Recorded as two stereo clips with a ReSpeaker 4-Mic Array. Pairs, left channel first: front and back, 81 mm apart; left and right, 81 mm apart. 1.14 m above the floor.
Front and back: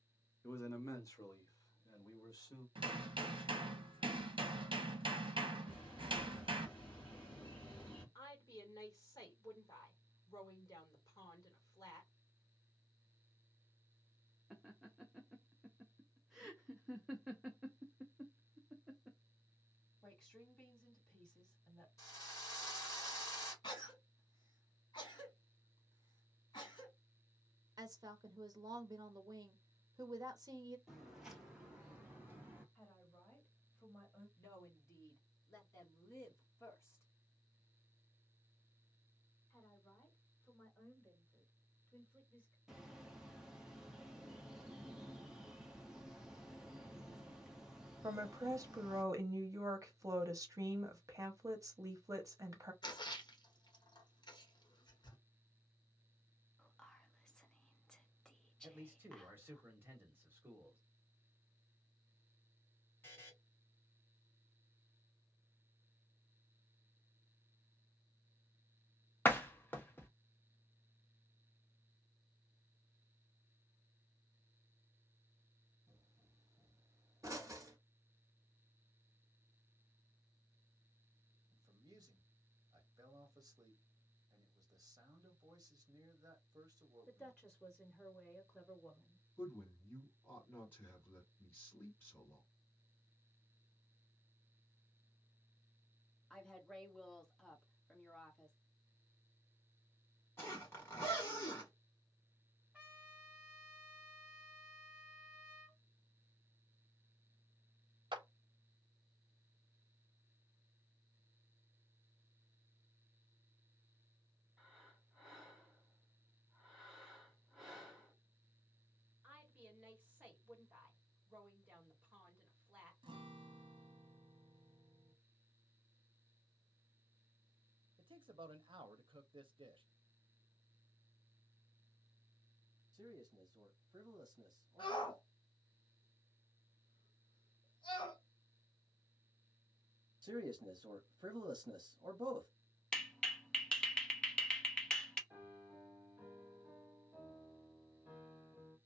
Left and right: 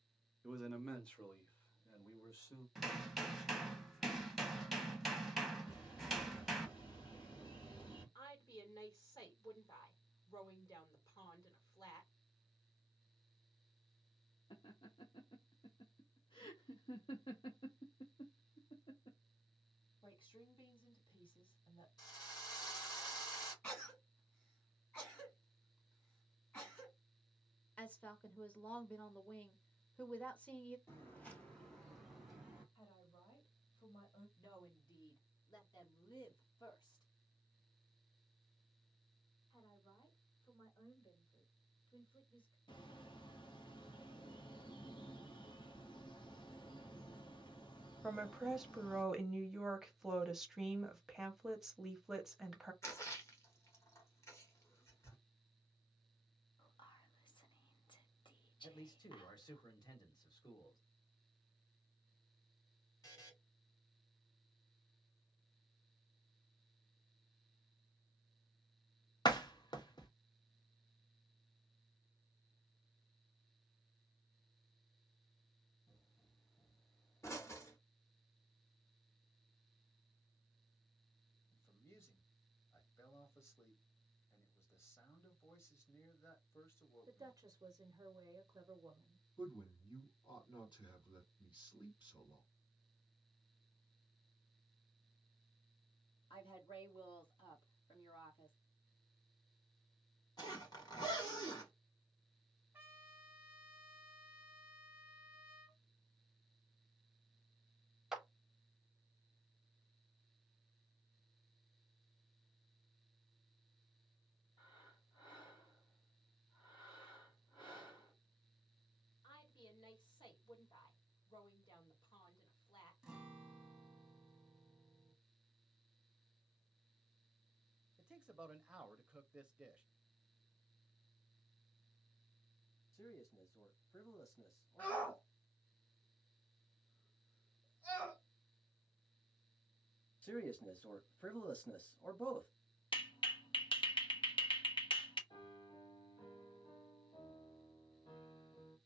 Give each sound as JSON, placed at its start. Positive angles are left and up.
{"t": 0.4, "sound": "a man speaking", "azimuth_deg": -15, "distance_m": 0.7}
{"t": 2.8, "sound": "hammering", "azimuth_deg": 180, "distance_m": 0.7}
{"t": 5.7, "sound": "a bird", "azimuth_deg": 70, "distance_m": 1.8}
{"t": 8.2, "sound": "a woman speaking", "azimuth_deg": 50, "distance_m": 1.4}
{"t": 14.5, "sound": "laughter", "azimuth_deg": 100, "distance_m": 0.5}
{"t": 20.0, "sound": "a woman speaking", "azimuth_deg": 80, "distance_m": 1.8}
{"t": 22.0, "sound": "a drill", "azimuth_deg": 50, "distance_m": 1.5}
{"t": 23.6, "sound": "a cough", "azimuth_deg": 25, "distance_m": 1.7}
{"t": 27.8, "sound": "a woman speaking", "azimuth_deg": 160, "distance_m": 0.7}
{"t": 30.9, "sound": "footsteps", "azimuth_deg": 100, "distance_m": 1.2}
{"t": 32.8, "sound": "a woman speaking", "azimuth_deg": 80, "distance_m": 1.8}
{"t": 34.4, "sound": "a woman speaking", "azimuth_deg": 60, "distance_m": 1.3}
{"t": 39.5, "sound": "a woman speaking", "azimuth_deg": 70, "distance_m": 1.7}
{"t": 42.7, "sound": "a bird", "azimuth_deg": 100, "distance_m": 0.7}
{"t": 48.0, "sound": "a woman speaking", "azimuth_deg": -170, "distance_m": 0.8}
{"t": 52.8, "sound": "a splash", "azimuth_deg": 35, "distance_m": 0.9}
{"t": 56.6, "sound": "whispering", "azimuth_deg": 85, "distance_m": 0.9}
{"t": 58.6, "sound": "a man speaking", "azimuth_deg": 120, "distance_m": 1.2}
{"t": 63.0, "sound": "a buzzer", "azimuth_deg": 60, "distance_m": 1.5}
{"t": 69.2, "sound": "a door slam", "azimuth_deg": 65, "distance_m": 0.6}
{"t": 75.9, "sound": "a pop", "azimuth_deg": 140, "distance_m": 0.8}
{"t": 81.5, "sound": "a man speaking", "azimuth_deg": 145, "distance_m": 1.1}
{"t": 87.1, "sound": "a woman speaking", "azimuth_deg": -75, "distance_m": 0.6}
{"t": 89.4, "sound": "a man speaking", "azimuth_deg": 70, "distance_m": 1.8}
{"t": 96.3, "sound": "a woman speaking", "azimuth_deg": 85, "distance_m": 1.2}
{"t": 100.4, "sound": "a zipper", "azimuth_deg": 60, "distance_m": 1.3}
{"t": 102.7, "sound": "a trumpet", "azimuth_deg": -125, "distance_m": 1.0}
{"t": 108.1, "sound": "a clap", "azimuth_deg": -175, "distance_m": 0.6}
{"t": 114.6, "sound": "breathing", "azimuth_deg": 95, "distance_m": 1.6}
{"t": 119.2, "sound": "a woman speaking", "azimuth_deg": 110, "distance_m": 1.2}
{"t": 123.0, "sound": "a guitar", "azimuth_deg": -175, "distance_m": 0.6}
{"t": 128.0, "sound": "a man speaking", "azimuth_deg": -170, "distance_m": 0.5}
{"t": 132.9, "sound": "a man speaking", "azimuth_deg": 145, "distance_m": 1.2}
{"t": 134.8, "sound": "a shout", "azimuth_deg": 15, "distance_m": 0.8}
{"t": 140.2, "sound": "a man speaking", "azimuth_deg": 160, "distance_m": 0.9}
{"t": 142.9, "sound": "a clap", "azimuth_deg": 80, "distance_m": 0.7}
{"t": 145.3, "sound": "a piano", "azimuth_deg": 110, "distance_m": 1.3}